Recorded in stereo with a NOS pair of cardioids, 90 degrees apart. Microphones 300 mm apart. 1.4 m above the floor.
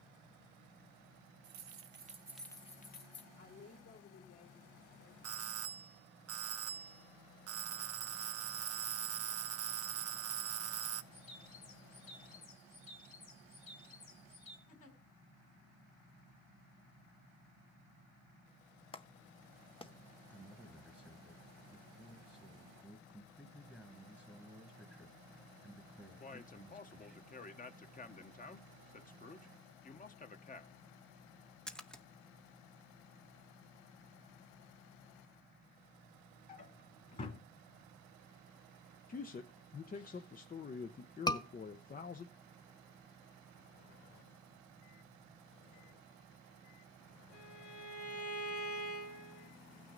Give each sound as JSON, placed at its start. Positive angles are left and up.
{"t": 1.4, "sound": "keys jangling", "azimuth_deg": -70, "distance_m": 1.3}
{"t": 3.4, "sound": "a woman speaking", "azimuth_deg": 55, "distance_m": 3.0}
{"t": 5.2, "sound": "a doorbell", "azimuth_deg": -50, "distance_m": 0.6}
{"t": 11.1, "sound": "a bird", "azimuth_deg": 40, "distance_m": 3.0}
{"t": 14.7, "sound": "a giggle", "azimuth_deg": 50, "distance_m": 3.5}
{"t": 18.9, "sound": "a clap", "azimuth_deg": 15, "distance_m": 0.7}
{"t": 20.3, "sound": "a man speaking", "azimuth_deg": 5, "distance_m": 1.4}
{"t": 26.2, "sound": "a man speaking", "azimuth_deg": 25, "distance_m": 1.2}
{"t": 31.7, "sound": "a splash", "azimuth_deg": 5, "distance_m": 0.7}
{"t": 36.5, "sound": "a drawer", "azimuth_deg": 25, "distance_m": 2.0}
{"t": 39.1, "sound": "a man speaking", "azimuth_deg": 30, "distance_m": 0.7}
{"t": 41.3, "sound": "a scream", "azimuth_deg": 15, "distance_m": 1.4}
{"t": 47.3, "sound": "a violin", "azimuth_deg": 50, "distance_m": 1.8}